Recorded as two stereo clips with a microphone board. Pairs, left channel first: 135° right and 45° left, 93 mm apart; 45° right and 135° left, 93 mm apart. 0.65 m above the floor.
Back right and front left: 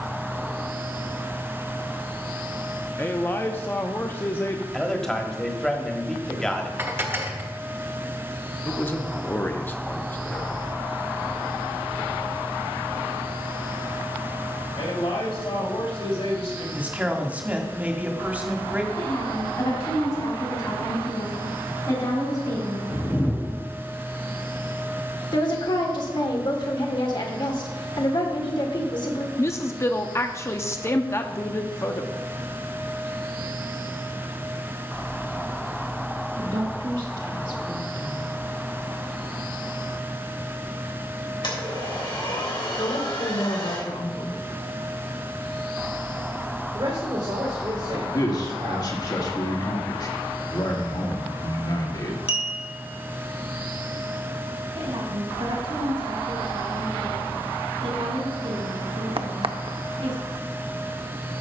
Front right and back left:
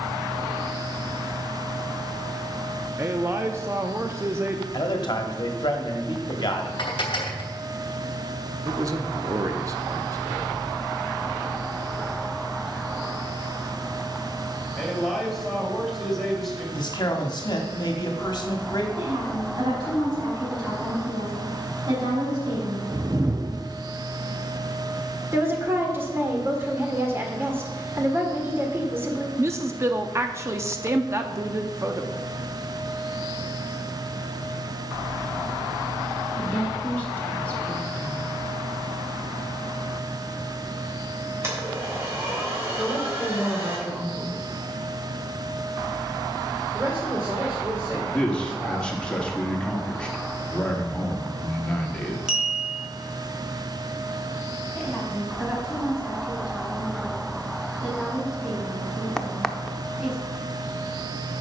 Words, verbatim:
A livestock horse is a... At other times, they threaten and beat the goddess. It was a glorious fight. A livestock horse is a... Miss Carolyn Smith may be a person of great... About ten minutes after the top end of the war, the die was beaten. There was a cry of dismay, both from Henrietta and the rest, and the rug beneath their feet was simply... Missus Biddle actually stamped that booted photograph. This had successfully accomplished, driving home in the ninety-eight. It happened about two months after the time of the day. The guy was beaten.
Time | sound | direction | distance
3.0 | a man speaking | 175° left | 0.6 m
4.7 | a man speaking | 50° right | 1.3 m
6.8 | dishes clattering | 20° right | 1.1 m
8.7 | a man speaking | 165° left | 0.8 m
14.8 | a man speaking | 130° right | 2.5 m
16.8 | a man speaking | 25° right | 1.4 m
19.0 | a woman speaking | 175° left | 5 m
22.9 | a whoosh | 155° left | 0.6 m
25.3 | a woman speaking | 160° right | 1.9 m
29.4 | a woman speaking | straight behind | 0.7 m
36.4 | a woman speaking | 25° left | 1.2 m
41.4 | a blender | 165° right | 3.5 m
42.8 | a woman speaking | 150° right | 2.0 m
46.7 | a man speaking | 75° left | 2.0 m
48.1 | a man speaking | 120° right | 1.6 m
52.3 | a clink | 140° right | 1.7 m
54.8 | a woman speaking | 55° left | 3.5 m
59.2 | a crack | 40° left | 0.6 m